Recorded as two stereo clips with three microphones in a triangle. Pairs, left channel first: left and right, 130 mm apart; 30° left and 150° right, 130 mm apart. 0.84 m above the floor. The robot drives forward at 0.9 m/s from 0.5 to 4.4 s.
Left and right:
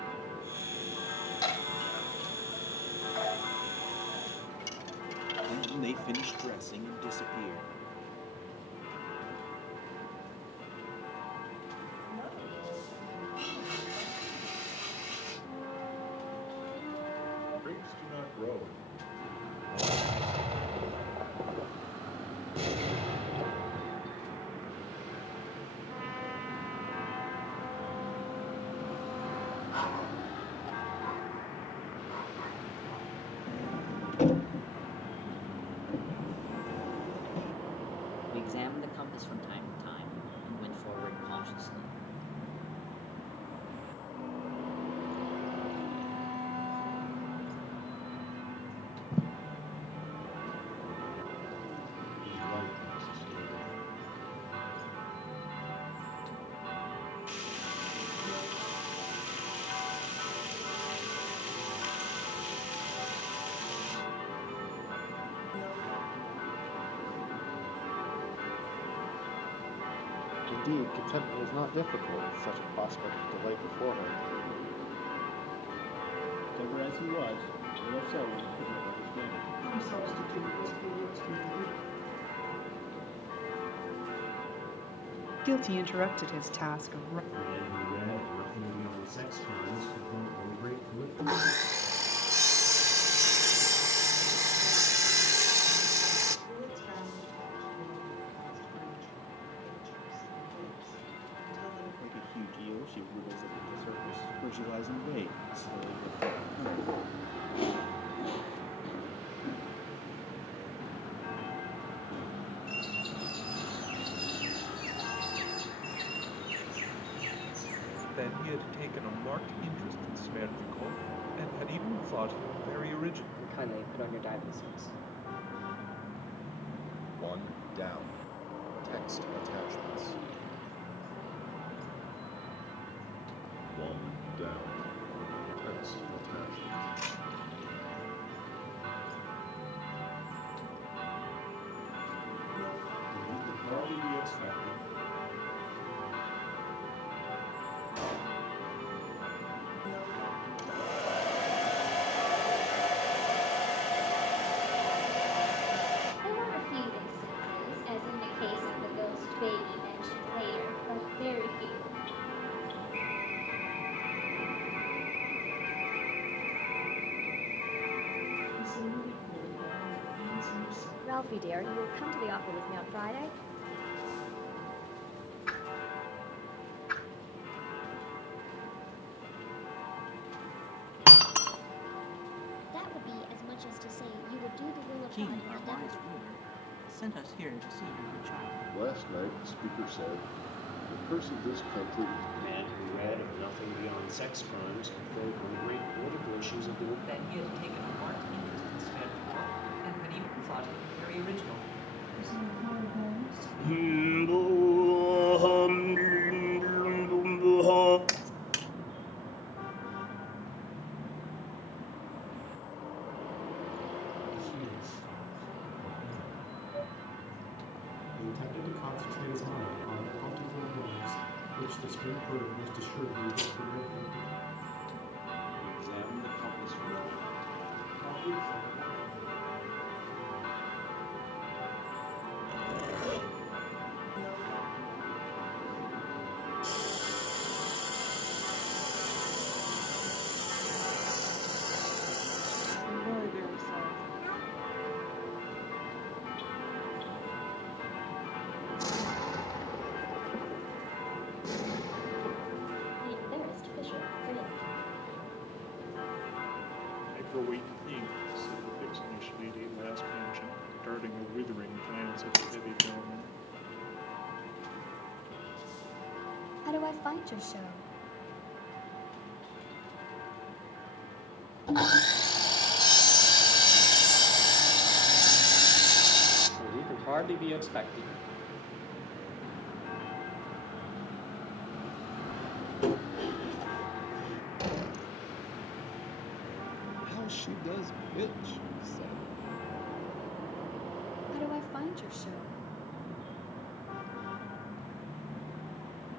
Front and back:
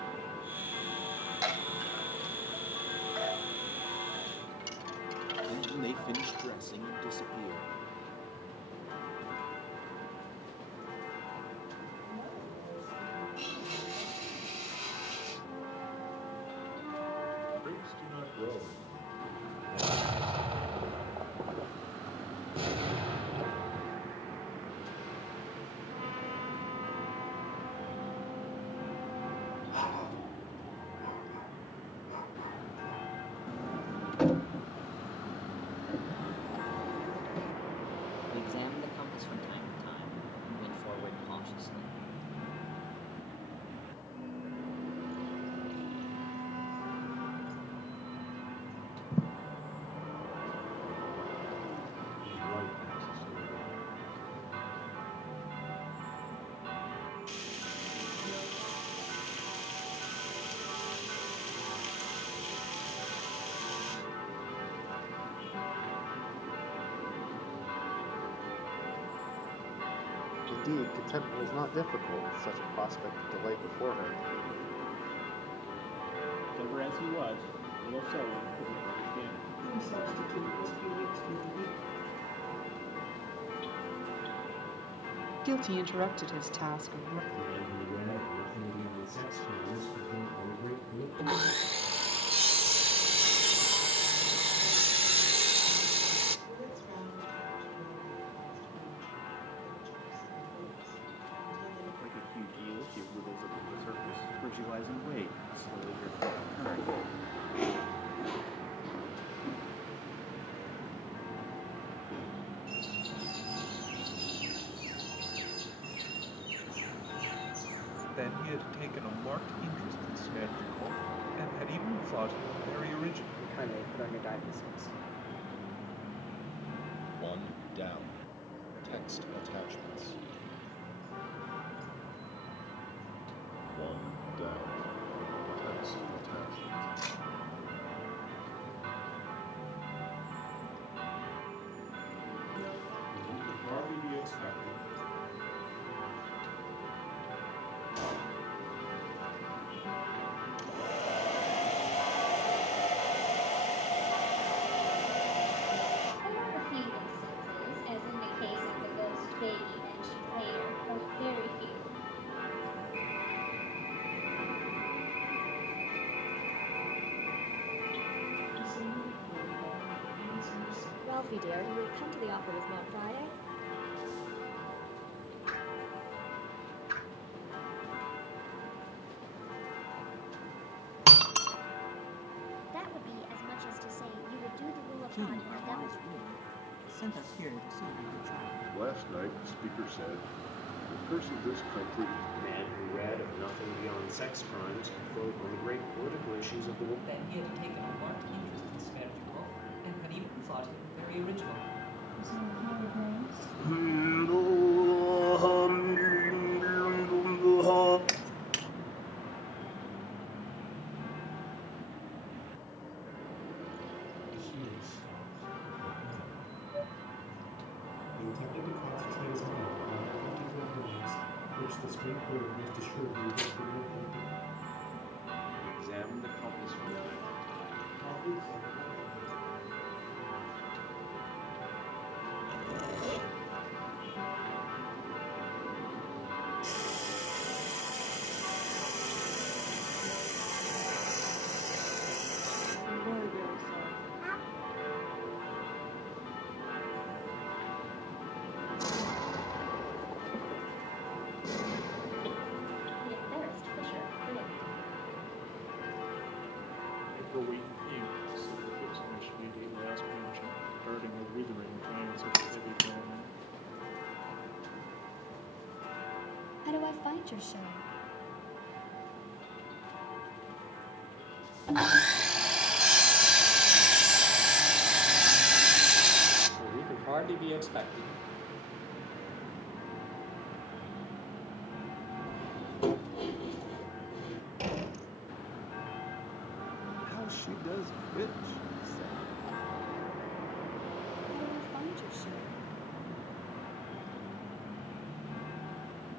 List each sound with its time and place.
1.4 s a chime: 150° left, 4.5 m; by 6.5 s 160° left, 7 m
5.5 s a man speaking: 75° left, 0.9 m
12.0 s a woman speaking: 155° right, 3.5 m
13.4 s a blender: 165° right, 10 m
15.4 s a flute: 145° left, 8 m
17.6 s a man speaking: 160° left, 2.5 m
19.8 s an explosion: 115° right, 0.7 m
25.9 s a trumpet: 165° right, 4.5 m
29.7 s a dog barking: 45° left, 5 m
33.5 s a sliding door: 115° left, 0.7 m
38.3 s a man speaking: 65° left, 1.5 m
44.1 s a flute: 130° right, 1.6 m
49.1 s a thud: 15° left, 0.6 m
52.2 s a man speaking: 110° left, 3 m
57.3 s frying: 165° right, 6 m
70.5 s a man speaking: 80° left, 0.7 m
76.4 s a man speaking: 130° left, 0.7 m
79.6 s a woman speaking: 45° left, 7 m
85.5 s a woman speaking: 165° left, 0.9 m
87.3 s a man speaking: 45° left, 8.5 m
91.2 s sawing: 150° right, 0.8 m
96.5 s a woman speaking: 175° right, 8.5 m
102.0 s a man speaking: 105° left, 0.8 m
105.8 s footsteps: straight ahead, 1.0 m; by 112.4 s 130° left, 4 m
112.7 s a bird: 120° right, 0.8 m
118.2 s a man speaking: 120° right, 0.8 m
123.4 s a man speaking: 100° left, 1.7 m
127.1 s a man speaking: 30° left, 0.8 m
133.6 s a man speaking: 65° left, 1.7 m
137.0 s crumpling: 90° left, 5 m
143.1 s a man speaking: 100° left, 8 m
148.0 s a gunshot: 165° right, 4 m
150.6 s a hair dryer: 55° left, 4 m
156.2 s a woman speaking: 55° left, 2 m
162.9 s an alarm: 70° left, 2 m
168.6 s a woman speaking: 135° left, 6 m
171.1 s a woman speaking: 165° right, 0.7 m
175.5 s a whoosh: 175° left, 4.5 m
181.1 s breaking glass: 160° right, 1.1 m
182.7 s a woman speaking: 140° left, 0.9 m
185.0 s a man speaking: 5° right, 0.9 m
188.7 s a man speaking: 140° left, 1.3 m
192.3 s a man speaking: 105° left, 3 m
197.1 s a man speaking: 170° right, 4.5 m
202.2 s a woman speaking: 140° right, 6.5 m
203.6 s singing: 85° left, 1.0 m
208.1 s a clap: 155° right, 1.6 m
214.3 s a man speaking: 165° right, 10 m
216.7 s a flute: 130° left, 0.5 m
218.2 s a man speaking: 45° left, 6.5 m
223.3 s tearing paper: 110° left, 2 m
225.6 s a man speaking: 130° left, 2.5 m
228.0 s a man speaking: 85° left, 5 m
232.5 s a zipper: 165° right, 3 m
236.6 s frying: 135° right, 2.5 m
242.9 s a woman speaking: 175° left, 1.3 m
244.2 s a child speaking: 125° left, 0.9 m
248.8 s an explosion: 60° left, 1.0 m
253.0 s a woman speaking: 135° left, 4.5 m
257.1 s a man speaking: straight behind, 1.3 m
262.3 s a clap: 110° right, 0.9 m
266.6 s a woman speaking: 30° left, 1.0 m
271.7 s sawing: 130° left, 0.9 m
276.6 s a man speaking: 170° left, 1.9 m
282.3 s cutlery clinking: 75° left, 6 m
284.6 s a door slam: 140° right, 4.5 m
287.1 s a woman speaking: 100° left, 0.6 m
291.3 s a woman speaking: 175° left, 1.6 m